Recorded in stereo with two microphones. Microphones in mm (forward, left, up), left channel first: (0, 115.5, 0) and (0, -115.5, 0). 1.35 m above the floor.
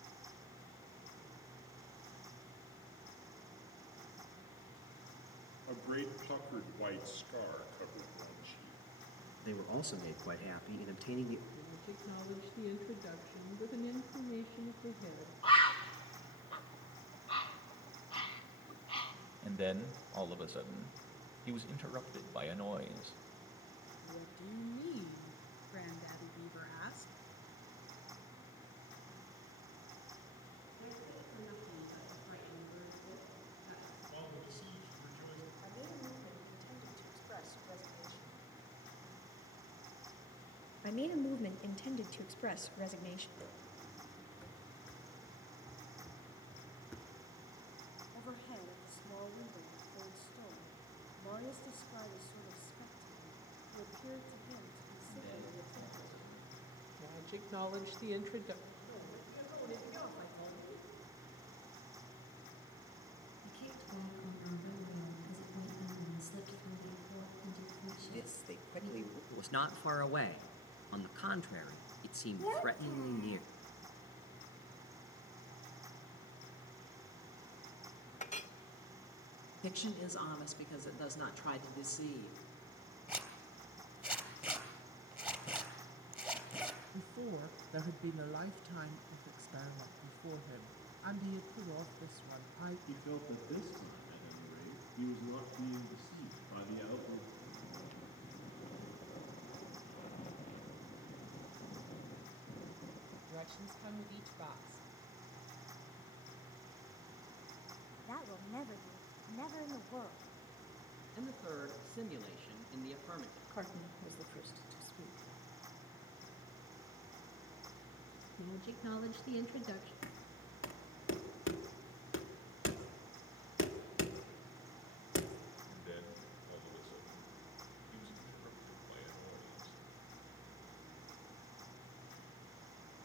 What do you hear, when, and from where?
5.7 s a man speaking: 55° left (ahead or behind), 2.5 m
9.4 s a man speaking: 80° left, 2 m
11.5 s a woman speaking: 45° left (ahead or behind), 1.7 m
15.4 s a bird: 20° left (ahead or behind), 1.7 m
19.4 s a man speaking: 5° right (ahead or behind), 1.3 m
24.0 s a woman speaking: 60° left (ahead or behind), 1.2 m
30.8 s a woman speaking: 85° left, 9.5 m
34.1 s a man speaking: 90° left, 5.5 m
35.6 s a woman speaking: 15° left (ahead or behind), 4 m
40.8 s a woman speaking: 35° left (ahead or behind), 1.4 m
43.4 s footsteps: centre (ahead or behind), 3.5 m; by 47.3 s 5° left (ahead or behind), 6 m
48.1 s a woman speaking: 20° left (ahead or behind), 2.5 m
55.1 s a man speaking: 65° left (ahead or behind), 8.5 m
57.0 s a woman speaking: 15° right (ahead or behind), 1.8 m
58.6 s a woman speaking: 60° left (ahead or behind), 5.5 m
63.4 s a woman speaking: 85° left, 7 m
67.9 s a man speaking: 30° left (ahead or behind), 2 m
69.3 s a man speaking: 70° left (ahead or behind), 1.0 m
72.4 s a child speaking: 10° left (ahead or behind), 1.3 m
78.2 s a clink: 30° left (ahead or behind), 1.1 m
79.6 s a woman speaking: 75° left (ahead or behind), 2.5 m
83.1 s a zipper: 5° right (ahead or behind), 3 m
86.9 s a woman speaking: 70° right (ahead or behind), 0.7 m
92.9 s a man speaking: 80° left, 3 m
97.3 s snoring: 30° left (ahead or behind), 1.0 m
103.3 s a woman speaking: 20° right (ahead or behind), 0.9 m
108.1 s a woman speaking: 15° left (ahead or behind), 1.0 m
111.2 s a man speaking: 5° right (ahead or behind), 2 m
113.5 s a woman speaking: 5° left (ahead or behind), 1.8 m
118.4 s a woman speaking: 85° left, 1.3 m
120.0 s knocking: 60° left (ahead or behind), 1.8 m
125.7 s a man speaking: 70° left (ahead or behind), 4.5 m